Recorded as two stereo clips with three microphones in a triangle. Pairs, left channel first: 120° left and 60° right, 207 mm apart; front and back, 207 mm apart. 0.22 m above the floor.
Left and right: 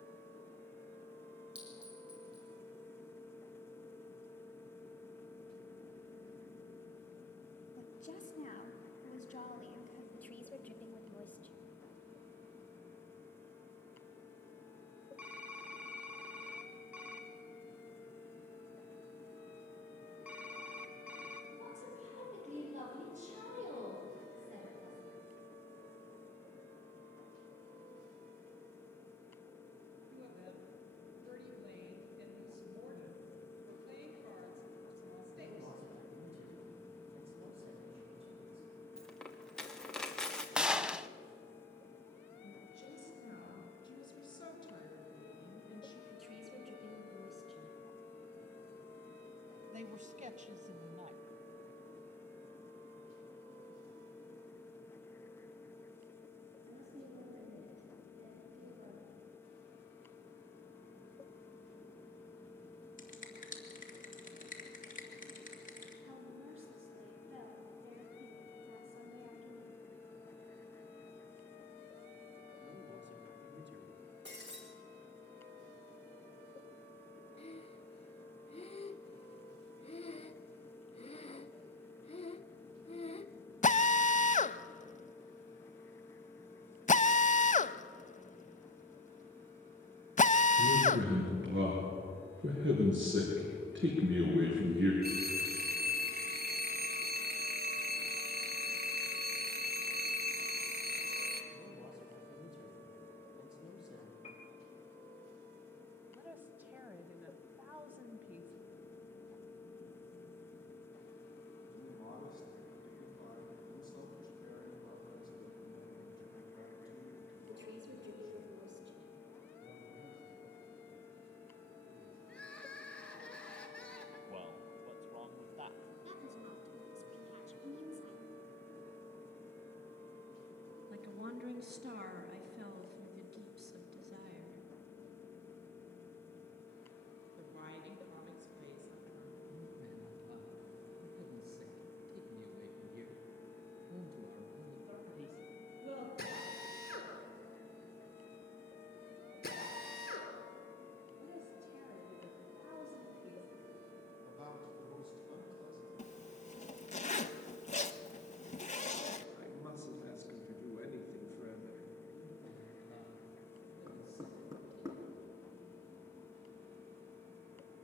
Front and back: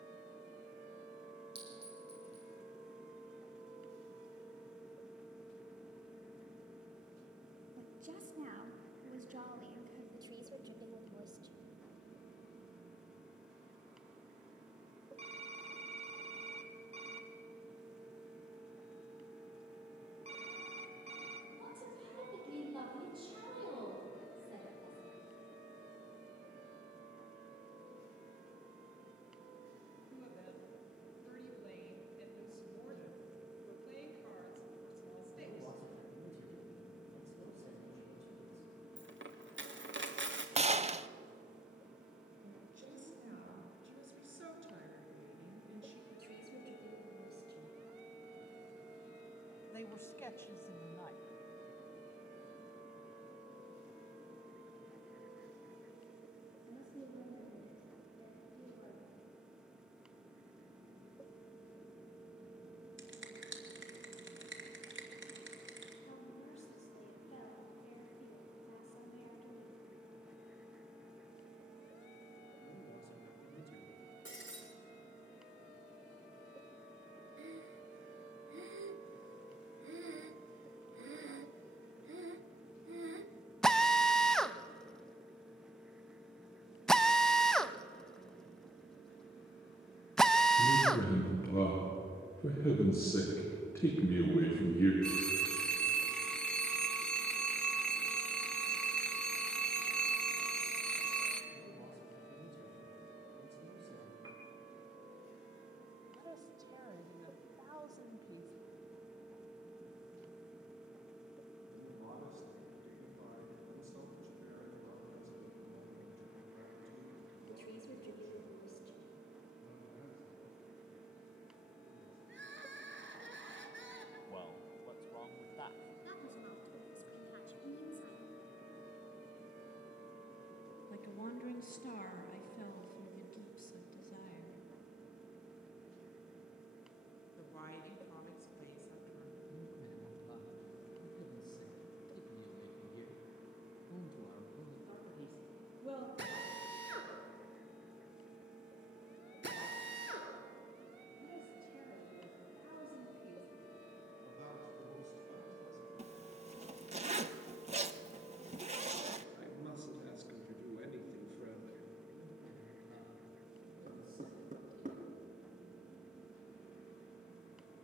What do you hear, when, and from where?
1.6 s a clink: 145° right, 5.5 m
7.8 s a woman speaking: 150° left, 2 m
10.1 s a woman speaking: 175° right, 1.1 m
15.2 s typing on a keyboard: 140° right, 1.8 m
21.5 s a woman speaking: 115° right, 9 m
30.1 s a woman speaking: 90° right, 4.5 m
35.4 s a man speaking: 120° right, 10 m
39.0 s a dropped coin: 155° right, 2.0 m
40.5 s a gunshot: 145° right, 0.7 m
42.4 s a woman speaking: 155° left, 6 m
43.8 s a woman speaking: 175° right, 4 m
46.1 s a woman speaking: 150° right, 3 m
49.7 s a man speaking: 70° right, 1.2 m
56.7 s a woman speaking: 110° right, 3.5 m
63.0 s a finger snap: 165° left, 3 m
66.0 s a woman speaking: 60° right, 6.5 m
72.6 s a man speaking: 35° right, 3 m
74.2 s breaking glass: 30° right, 5 m
77.4 s breathing: 175° left, 0.6 m
83.6 s a drill: 85° left, 0.6 m
90.6 s a man speaking: 75° right, 4.5 m
95.0 s a phone ringing: 85° right, 1.8 m
101.5 s a man speaking: 145° right, 6.5 m
104.2 s a piano: straight behind, 4 m
106.1 s a woman speaking: 130° right, 1.5 m
111.7 s a man speaking: 170° right, 7 m
117.5 s a woman speaking: 35° right, 5 m
119.6 s a man speaking: 100° right, 4.5 m
122.3 s crying: 155° right, 1.9 m
124.3 s a man speaking: 50° right, 1.1 m
126.0 s a woman speaking: 5° right, 3 m
130.9 s a woman speaking: 40° right, 2.5 m
137.4 s a woman speaking: 75° right, 3.5 m
139.5 s a man speaking: 65° right, 1.7 m
144.9 s a man speaking: 120° right, 5 m
146.2 s a drill: 155° left, 3.5 m
151.2 s a woman speaking: 135° right, 6 m
154.2 s a man speaking: 125° right, 8 m
156.0 s a zipper: 145° left, 0.8 m
159.3 s a man speaking: 165° right, 4 m
162.1 s a man speaking: straight behind, 7.5 m
163.9 s knocking: 130° right, 3 m